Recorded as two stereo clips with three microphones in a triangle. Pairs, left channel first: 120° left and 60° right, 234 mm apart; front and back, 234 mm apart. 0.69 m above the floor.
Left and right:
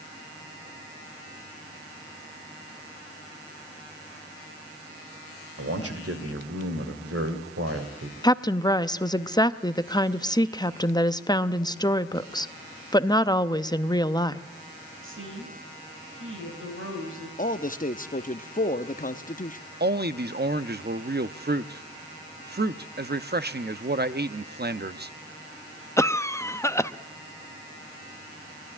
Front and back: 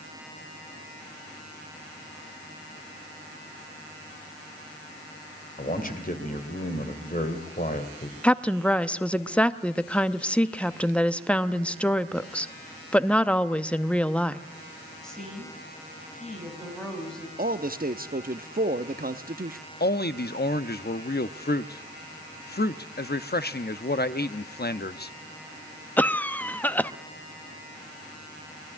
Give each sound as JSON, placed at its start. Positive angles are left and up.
{"t": 5.6, "sound": "a man speaking", "azimuth_deg": -55, "distance_m": 2.5}
{"t": 8.2, "sound": "a woman speaking", "azimuth_deg": 80, "distance_m": 0.6}
{"t": 15.0, "sound": "a woman speaking", "azimuth_deg": -85, "distance_m": 5.5}
{"t": 17.4, "sound": "a man speaking", "azimuth_deg": 155, "distance_m": 0.7}
{"t": 19.8, "sound": "a man speaking", "azimuth_deg": -30, "distance_m": 0.7}
{"t": 26.0, "sound": "a cough", "azimuth_deg": 70, "distance_m": 0.5}